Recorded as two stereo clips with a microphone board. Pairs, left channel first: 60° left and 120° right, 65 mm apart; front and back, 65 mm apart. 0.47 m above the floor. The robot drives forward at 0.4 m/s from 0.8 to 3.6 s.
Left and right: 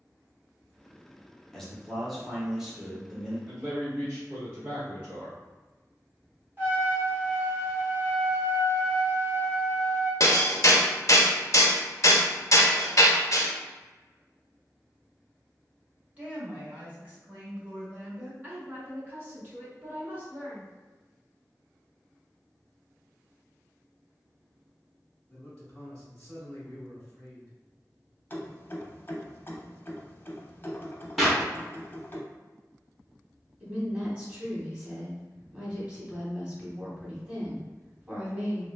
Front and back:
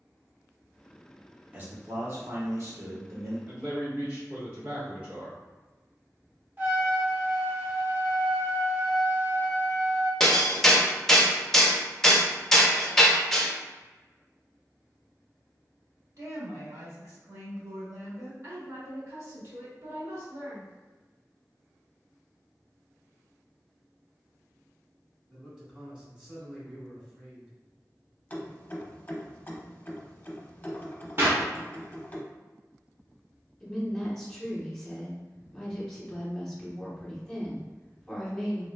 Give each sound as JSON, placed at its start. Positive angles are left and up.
{"t": 1.5, "sound": "a man speaking", "azimuth_deg": 140, "distance_m": 0.9}
{"t": 3.5, "sound": "a man speaking", "azimuth_deg": -150, "distance_m": 1.1}
{"t": 6.6, "sound": "a trumpet", "azimuth_deg": -150, "distance_m": 1.2}
{"t": 10.2, "sound": "hammering", "azimuth_deg": 85, "distance_m": 0.5}
{"t": 16.2, "sound": "a woman speaking", "azimuth_deg": 180, "distance_m": 1.7}
{"t": 18.4, "sound": "a woman speaking", "azimuth_deg": -165, "distance_m": 1.3}
{"t": 25.3, "sound": "a man speaking", "azimuth_deg": 120, "distance_m": 1.4}
{"t": 28.3, "sound": "keys jangling", "azimuth_deg": 40, "distance_m": 0.6}
{"t": 31.2, "sound": "a clap", "azimuth_deg": 150, "distance_m": 0.9}
{"t": 33.6, "sound": "a woman speaking", "azimuth_deg": -75, "distance_m": 1.3}